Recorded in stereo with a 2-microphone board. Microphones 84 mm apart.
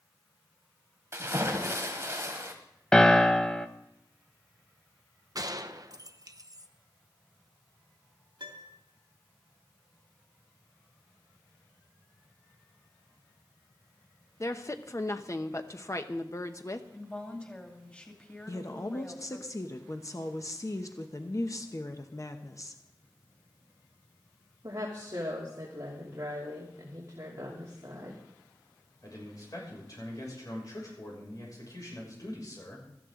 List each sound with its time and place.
1.1 s a splash: 35° right (ahead or behind), 2 m
2.9 s a piano: 10° left (ahead or behind), 0.7 m
5.3 s a gunshot: 50° right (ahead or behind), 0.8 m
8.4 s a piano: 85° right, 2.5 m
14.4 s a woman speaking: 40° left (ahead or behind), 1.0 m
16.9 s a woman speaking: 15° left (ahead or behind), 2 m
18.5 s a woman speaking: 40° left (ahead or behind), 0.9 m
24.6 s a woman speaking: 45° right (ahead or behind), 3 m
29.0 s a man speaking: 50° left (ahead or behind), 6 m